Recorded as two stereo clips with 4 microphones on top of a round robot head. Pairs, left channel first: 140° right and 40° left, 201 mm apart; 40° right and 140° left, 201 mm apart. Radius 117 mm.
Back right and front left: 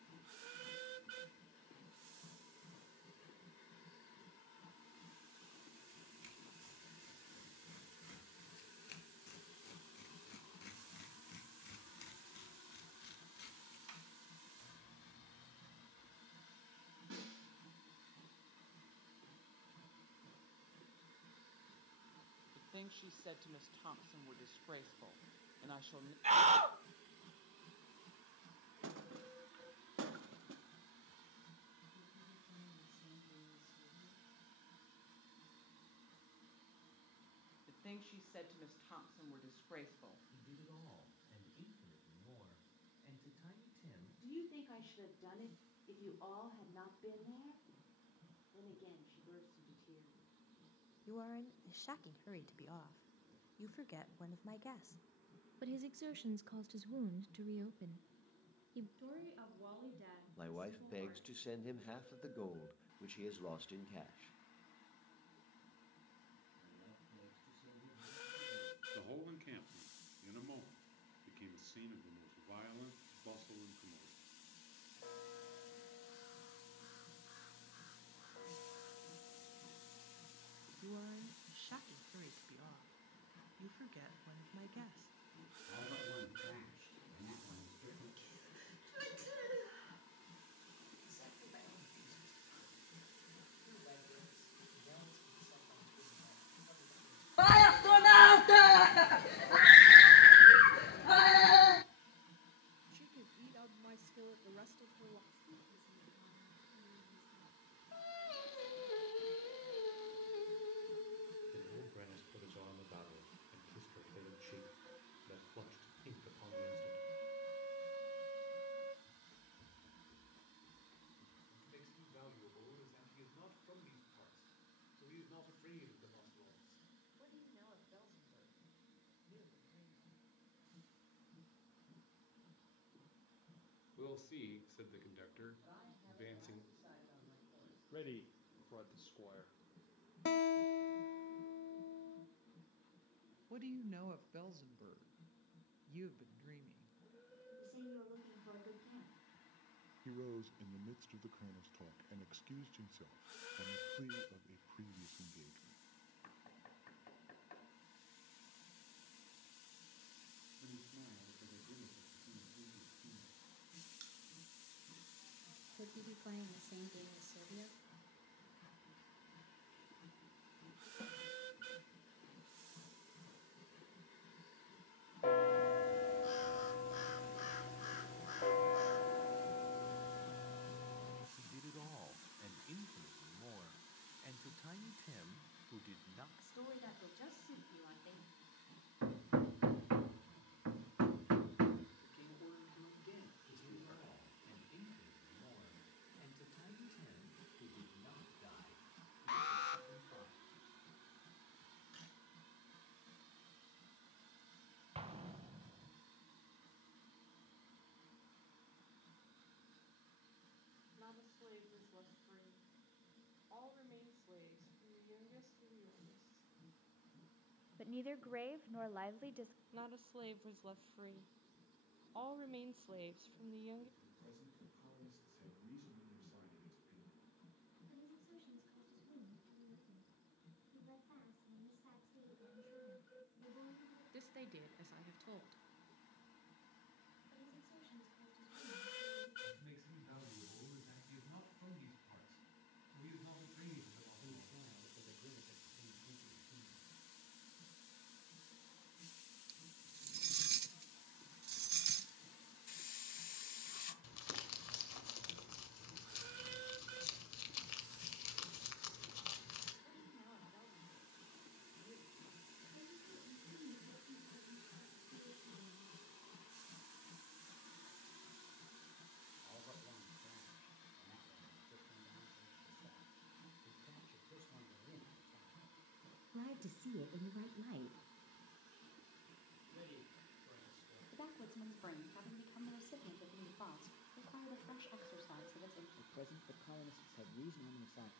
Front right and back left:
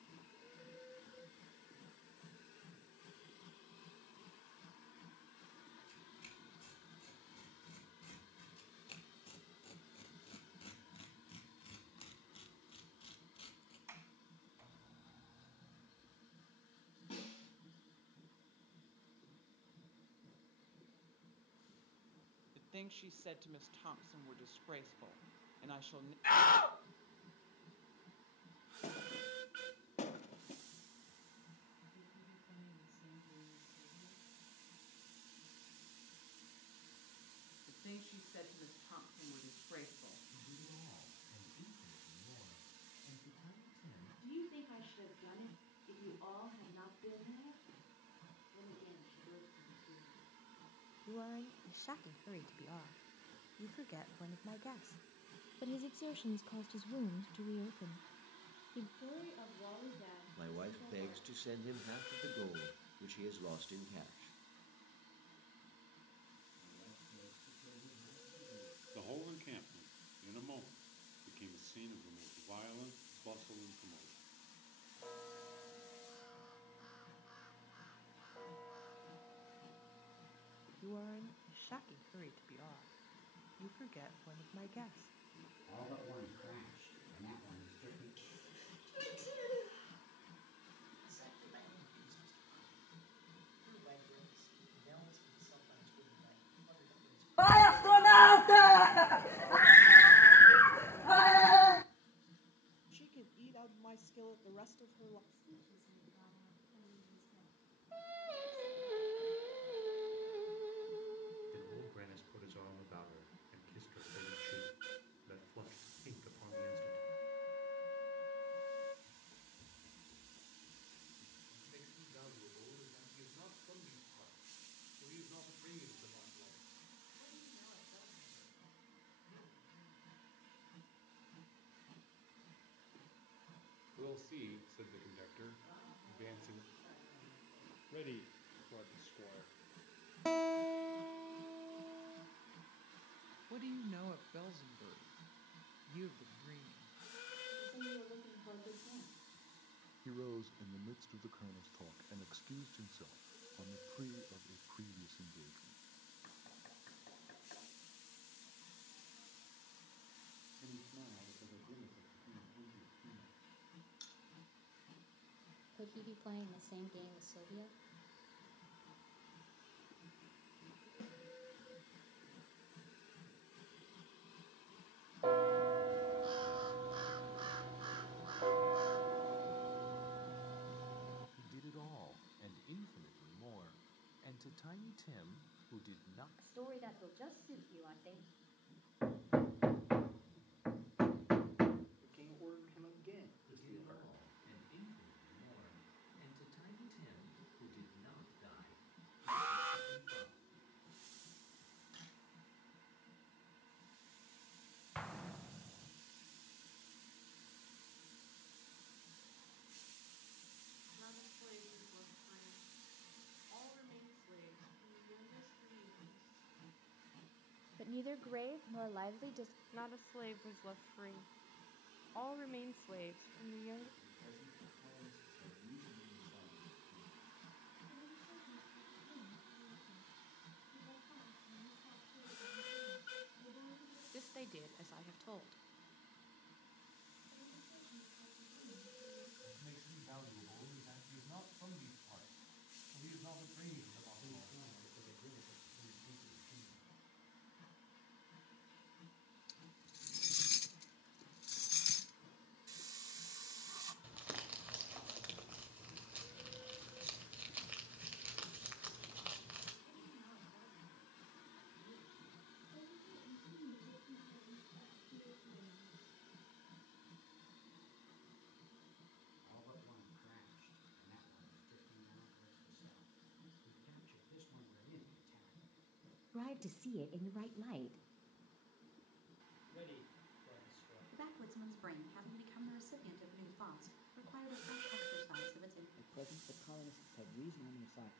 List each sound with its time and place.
5.9 s tearing paper: 20° left, 9.5 m
8.6 s tearing paper: 105° right, 2 m
13.9 s a sliding door: 60° left, 1.6 m
17.1 s a snare drum: 20° left, 9 m
22.6 s a woman speaking: 95° left, 0.9 m
26.2 s a scream: 5° right, 1.1 m
28.8 s a thud: 15° left, 0.7 m
31.9 s a woman speaking: 15° left, 9 m
37.7 s a woman speaking: 55° right, 1.9 m
40.3 s a man speaking: 40° right, 4.5 m
44.2 s a woman speaking: 65° right, 2.5 m
51.1 s a woman speaking: 90° right, 0.8 m
55.6 s a woman speaking: 15° left, 0.5 m
59.0 s a woman speaking: 10° left, 1.9 m
60.4 s a man speaking: 140° left, 1.2 m
66.6 s a man speaking: 10° left, 6.5 m
68.9 s a man speaking: 80° left, 1.6 m
75.0 s a bell: 130° right, 0.8 m
80.8 s a woman speaking: 35° left, 0.9 m
85.7 s a man speaking: 20° left, 6.5 m
88.2 s a sneeze: 15° left, 9.5 m
91.0 s a man speaking: 175° left, 5 m
97.4 s a scream: 120° right, 0.6 m
102.9 s a woman speaking: 10° left, 1.3 m
105.3 s a woman speaking: 30° left, 8 m
107.9 s singing: 140° right, 3 m
111.5 s a man speaking: 100° left, 2.5 m
116.5 s a flute: 5° right, 0.5 m
119.0 s running footsteps: 5° left, 5.5 m; by 121.4 s 15° right, 5.5 m
121.5 s a man speaking: 170° left, 4.5 m
127.2 s a woman speaking: 35° right, 4.5 m
134.0 s a man speaking: 175° right, 2.5 m
135.6 s a man speaking: 110° left, 5.5 m
137.9 s a man speaking: 80° right, 1.2 m
140.2 s a guitar: 130° right, 1.0 m
143.5 s a woman speaking: 90° left, 0.7 m
147.6 s a woman speaking: 20° left, 2.5 m
150.1 s a man speaking: 75° left, 0.5 m
156.2 s knocking: 85° right, 4 m
160.6 s a man speaking: 75° left, 2 m
164.0 s a pop: 30° left, 3.5 m
165.8 s a woman speaking: 70° left, 1.7 m
171.0 s a snare drum: 55° right, 1.8 m
175.2 s a bell: 170° right, 0.5 m
181.4 s a man speaking: 20° right, 0.9 m
186.4 s a woman speaking: 140° right, 3 m
189.0 s hammering: 45° left, 1.0 m
192.0 s a man speaking: 140° right, 3 m
193.5 s a man speaking: 75° right, 4.5 m
199.3 s an alarm: 145° right, 1.1 m
201.9 s a camera shutter: 70° left, 8 m
204.9 s an explosion: 40° left, 0.8 m
211.0 s a woman speaking: 115° left, 3.5 m
217.8 s a woman speaking: 110° left, 0.7 m
219.7 s a woman speaking: 25° left, 0.6 m
224.0 s a man speaking: 85° left, 7.5 m
227.9 s a woman speaking: 30° left, 8 m
234.1 s a woman speaking: 50° left, 1.2 m
237.3 s a woman speaking: 175° left, 5.5 m
239.4 s a man speaking: 60° left, 8 m
244.2 s a man speaking: straight ahead, 4.5 m
249.5 s cutlery clinking: straight ahead, 0.6 m
252.7 s a hiss: 160° right, 0.6 m
254.0 s crumpling: 140° right, 2 m
259.8 s a woman speaking: 50° right, 3 m
262.7 s a woman speaking: 25° left, 9 m
269.4 s a man speaking: 35° right, 5 m
276.3 s a woman speaking: 50° left, 1.0 m
279.7 s a man speaking: 20° left, 3.5 m
281.1 s a woman speaking: 155° left, 3 m
286.0 s a man speaking: 95° right, 0.8 m